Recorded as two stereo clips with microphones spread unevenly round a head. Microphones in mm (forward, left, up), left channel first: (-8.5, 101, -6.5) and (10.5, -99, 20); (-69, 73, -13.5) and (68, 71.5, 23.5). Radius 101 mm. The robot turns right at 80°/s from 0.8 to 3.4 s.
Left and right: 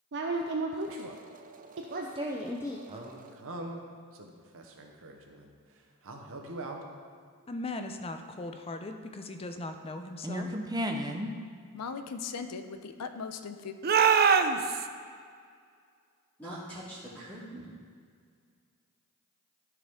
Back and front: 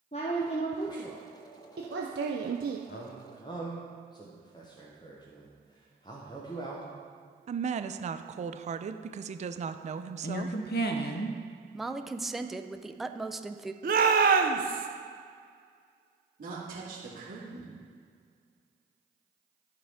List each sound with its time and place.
0.1 s a woman speaking: 125° right, 0.5 m; by 2.8 s 30° left, 0.5 m
2.9 s a man speaking: 155° right, 1.1 m; by 6.9 s 115° right, 1.1 m
7.5 s a woman speaking: 30° left, 0.5 m
10.2 s a woman speaking: 160° right, 0.7 m
11.7 s a woman speaking: 80° left, 0.6 m
13.8 s a shout: 40° right, 0.5 m
16.4 s a woman speaking: 10° left, 2.5 m